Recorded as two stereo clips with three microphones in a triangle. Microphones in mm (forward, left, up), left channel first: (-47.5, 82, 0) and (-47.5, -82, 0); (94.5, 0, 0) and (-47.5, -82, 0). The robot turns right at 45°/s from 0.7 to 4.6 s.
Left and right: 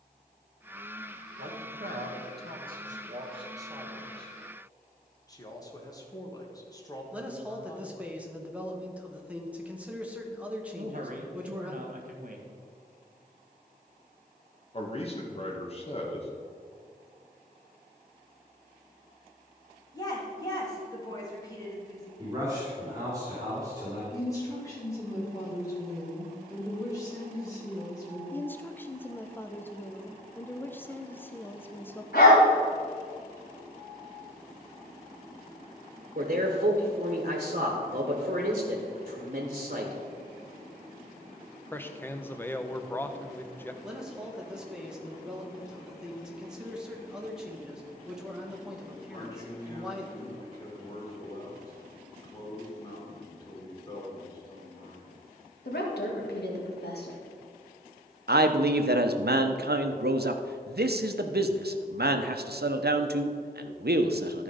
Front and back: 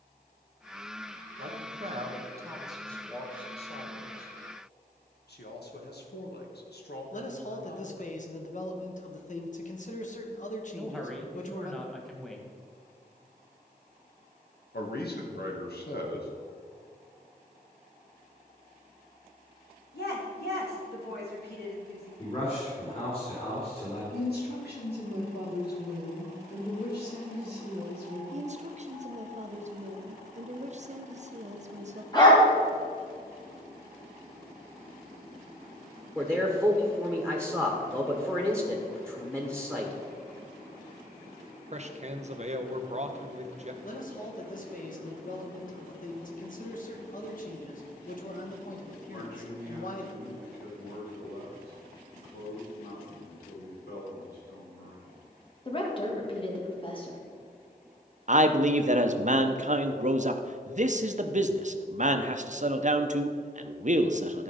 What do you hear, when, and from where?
1.4 s a man speaking: 120° right, 1.6 m; by 8.1 s 25° left, 1.6 m
7.1 s a man speaking: 10° right, 1.2 m
10.8 s a man speaking: 55° right, 1.6 m
14.7 s a man speaking: 40° left, 1.6 m
19.9 s a woman speaking: 20° left, 3 m
22.2 s a man speaking: 20° right, 3 m
24.1 s a woman speaking: 20° left, 3.5 m
28.3 s a woman speaking: 170° left, 0.7 m
32.1 s a dog barking: 90° left, 3.5 m
36.1 s a man speaking: 55° right, 1.3 m
41.7 s a man speaking: 170° left, 0.8 m
43.8 s a man speaking: 5° right, 1.7 m
49.1 s a man speaking: 25° left, 3.5 m
55.6 s a woman speaking: 85° left, 1.8 m
58.3 s a man speaking: 105° right, 0.7 m